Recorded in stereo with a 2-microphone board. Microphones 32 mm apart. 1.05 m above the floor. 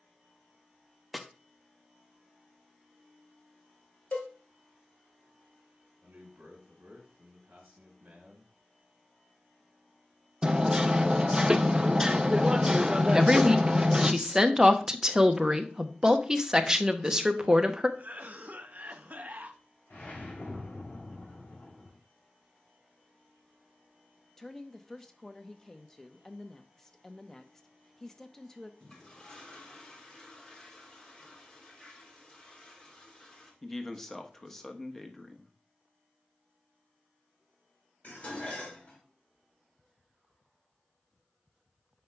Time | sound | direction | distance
1.1 | a snare drum | centre (ahead or behind) | 0.6 m
4.1 | a cowbell | 60° left (ahead or behind) | 1.7 m
6.0 | a man speaking | 55° right (ahead or behind) | 3 m
10.4 | hammering | 25° right (ahead or behind) | 0.5 m
13.1 | a woman speaking | 20° right (ahead or behind) | 0.8 m
18.0 | a cough | 50° right (ahead or behind) | 0.7 m
19.9 | a whoosh | 85° left | 3 m
24.4 | a woman speaking | 15° left (ahead or behind) | 0.7 m
28.8 | a toilet flushing | 20° left (ahead or behind) | 5 m
33.6 | a man speaking | 15° left (ahead or behind) | 1.0 m
38.0 | dishes clattering | 50° left (ahead or behind) | 4 m